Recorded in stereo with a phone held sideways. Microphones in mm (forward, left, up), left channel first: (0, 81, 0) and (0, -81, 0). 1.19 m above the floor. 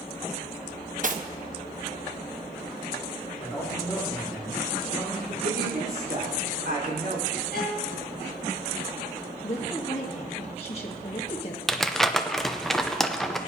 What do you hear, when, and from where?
1.0 s cutlery clinking: 55° right (ahead or behind), 0.7 m
3.4 s a man speaking: 10° right (ahead or behind), 3 m
5.4 s a woman speaking: 85° right, 5 m
7.5 s a violin: 75° right (ahead or behind), 6 m
9.4 s a woman speaking: 40° left (ahead or behind), 1.4 m
11.7 s crumpling: centre (ahead or behind), 0.7 m